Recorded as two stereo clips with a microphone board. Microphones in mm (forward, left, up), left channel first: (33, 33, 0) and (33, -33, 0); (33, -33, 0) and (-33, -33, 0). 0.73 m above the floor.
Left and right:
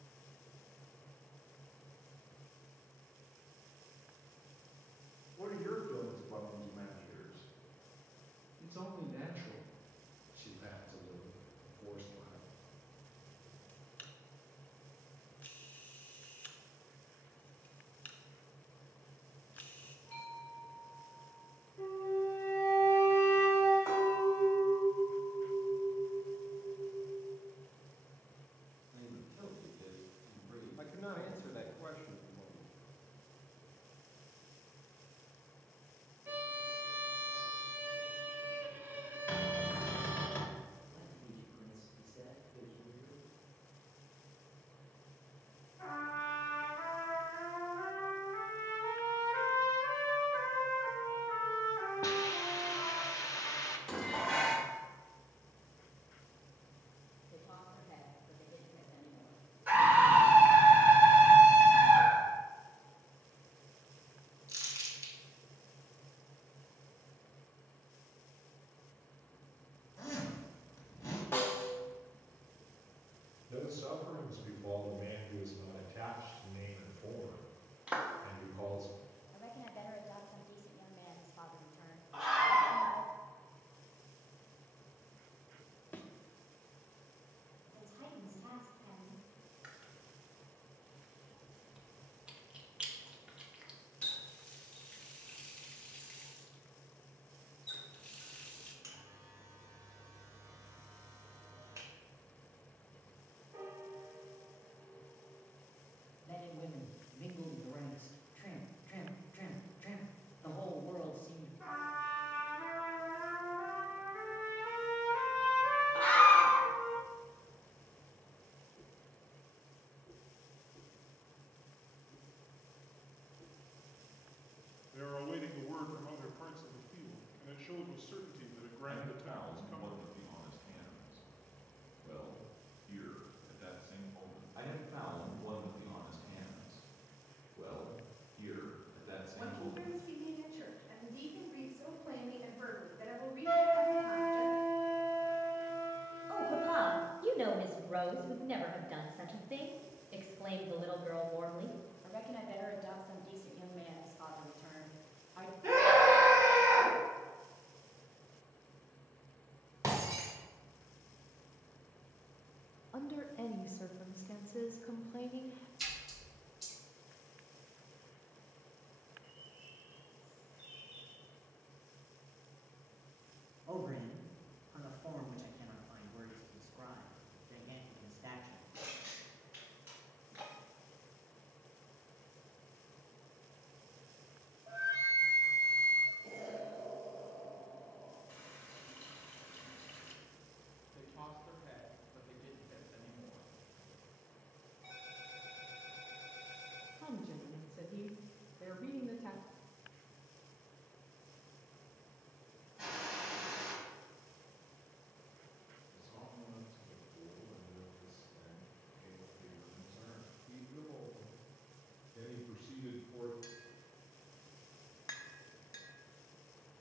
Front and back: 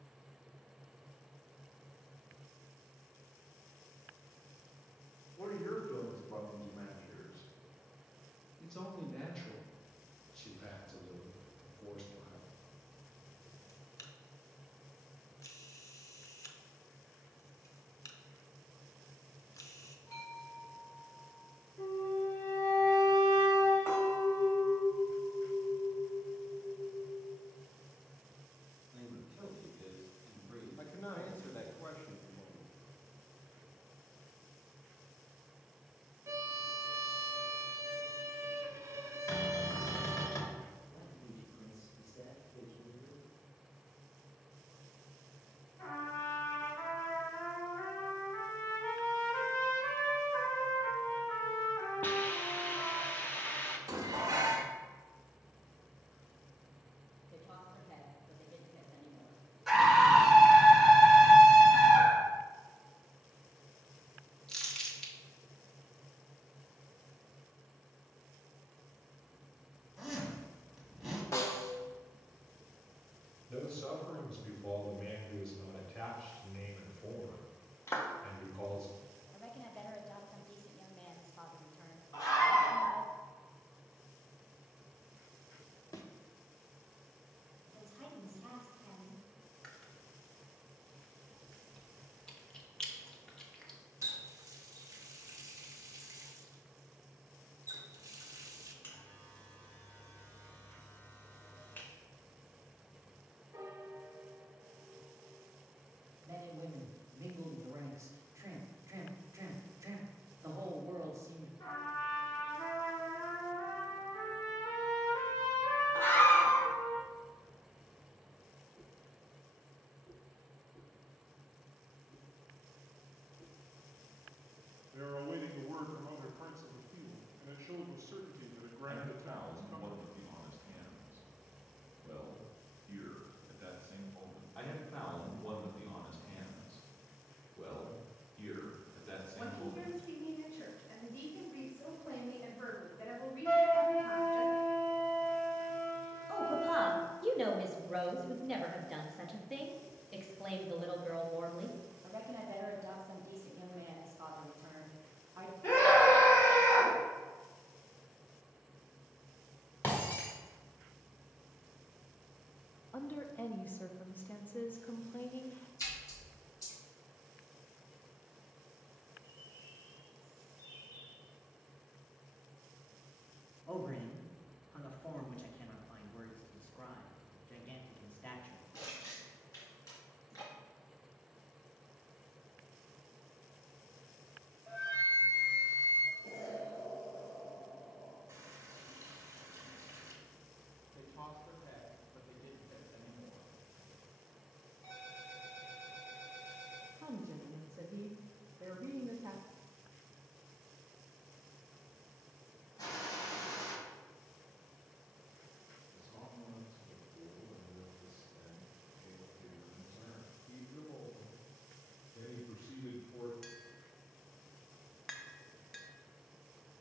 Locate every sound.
5.4 s a man speaking: 30° left, 2.0 m
8.6 s a man speaking: 75° right, 1.2 m
13.7 s a camera shutter: 25° left, 0.5 m
20.1 s a bell: 25° left, 2 m
21.8 s a flute: 40° left, 0.8 m
23.9 s a clink: 45° right, 2.5 m
28.9 s a man speaking: 95° right, 1.5 m
30.8 s a man speaking: 45° left, 0.7 m
36.3 s a violin: 145° right, 0.5 m
39.3 s a cupboard door: 30° left, 1.1 m
40.9 s a man speaking: 20° right, 2 m
45.8 s a trumpet: 50° left, 1.7 m
52.0 s a hiss: 60° left, 0.6 m
53.9 s dishes clattering: 170° left, 0.9 m
57.3 s a woman speaking: 60° left, 1.0 m
59.7 s a scream: 95° right, 1.0 m
64.5 s crumpling: 80° right, 1.0 m
70.0 s a zipper: 95° left, 1.5 m
71.3 s a snare drum: 35° left, 0.7 m
73.5 s a man speaking: 75° right, 2 m
77.9 s a clap: 30° right, 0.9 m
79.3 s a woman speaking: 75° left, 0.7 m
82.1 s a scream: 10° right, 2.5 m
85.9 s a thud: 25° left, 0.5 m
87.7 s a woman speaking: 90° right, 1.7 m
89.6 s chewing: 60° right, 0.8 m
94.0 s a running tap: 160° left, 0.8 m
98.8 s a buzzer: 60° right, 0.8 m
103.5 s a piano: 135° right, 0.7 m
106.2 s a man speaking: 145° left, 1.2 m
111.6 s a trumpet: 15° right, 2 m
116.0 s a scream: 30° left, 0.7 m
118.8 s a whoosh: 65° right, 2.5 m
124.9 s a man speaking: 165° left, 0.9 m
128.9 s a man speaking: 135° right, 1.3 m
134.6 s a man speaking: 70° right, 1.7 m
139.4 s a woman speaking: 50° right, 2.5 m
143.4 s a flute: 60° left, 1.5 m
146.3 s a woman speaking: 95° right, 1.0 m
152.0 s a woman speaking: straight behind, 0.9 m
155.6 s a scream: 50° right, 2 m
159.8 s breaking glass: 55° right, 1.4 m
162.9 s a woman speaking: 45° left, 0.5 m
165.8 s a splash: 5° right, 1.9 m
169.2 s a bird: 20° right, 3 m
173.7 s a man speaking: 65° right, 1.1 m
178.7 s crushing: 35° right, 3 m
184.7 s a flute: 70° right, 1.5 m
186.2 s an explosion: 15° right, 2.0 m
188.3 s a running tap: 145° left, 1.1 m
190.9 s a woman speaking: 5° left, 1.5 m
194.8 s a ringtone: 35° right, 2 m
196.9 s a woman speaking: 175° left, 0.7 m
202.8 s a gunshot: 15° right, 1.9 m
205.9 s a man speaking: 50° right, 3 m
210.5 s a man speaking: 15° right, 0.8 m
213.4 s tapping: 85° left, 0.6 m